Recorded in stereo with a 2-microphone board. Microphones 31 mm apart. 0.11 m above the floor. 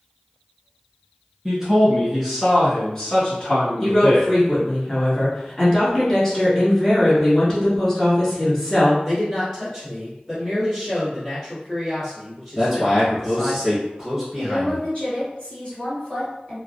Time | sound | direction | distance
1.4 | a man speaking | 20° right (ahead or behind) | 1.3 m
3.8 | a woman speaking | 15° left (ahead or behind) | 1.1 m
9.0 | a man speaking | 5° left (ahead or behind) | 1.3 m
12.6 | a man speaking | 15° right (ahead or behind) | 1.4 m
14.4 | a woman speaking | 40° left (ahead or behind) | 1.8 m